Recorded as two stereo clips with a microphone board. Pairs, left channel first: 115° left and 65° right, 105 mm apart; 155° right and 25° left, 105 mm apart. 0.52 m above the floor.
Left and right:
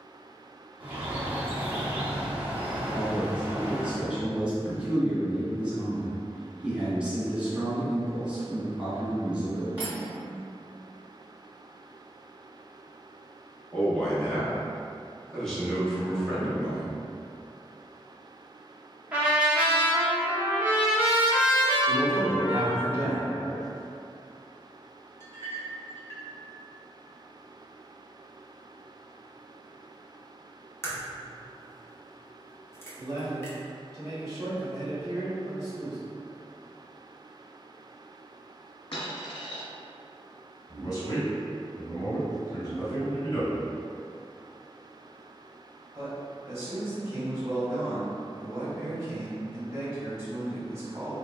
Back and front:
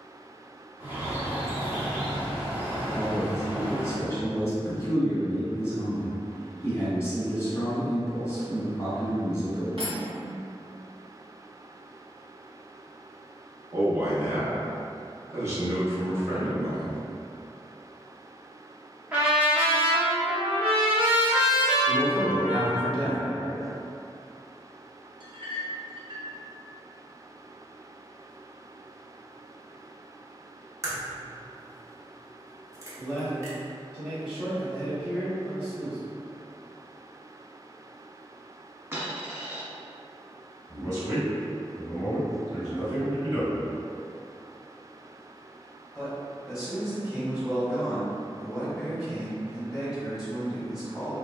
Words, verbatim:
Although his sketching was peculiarly his own, he had received a strong impulse from the popular music of Oh, why now? That is a note from a friend of mine. We'll go down for dinner. eleven. To make it short, that appeared on the Susan. You must wait. For the moment, there is nothing to be done. But as soon as the king was well gone, the white bear came and begged her to undo his collar.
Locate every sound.
0.8 s a bird: 15° right, 0.9 m
2.9 s a man speaking: 135° right, 1.0 m
9.8 s cutlery clinking: straight ahead, 1.0 m
13.7 s a man speaking: 25° left, 0.7 m
19.1 s a trumpet: 25° right, 0.8 m
21.9 s a man speaking: 75° right, 0.9 m
25.2 s a clink: 50° left, 0.5 m
30.8 s a crack: 65° left, 0.7 m
33.0 s a man speaking: 95° left, 1.6 m
38.9 s a dropped coin: 90° left, 1.2 m
40.7 s a man speaking: 80° left, 2.0 m
46.0 s a man speaking: 60° right, 1.3 m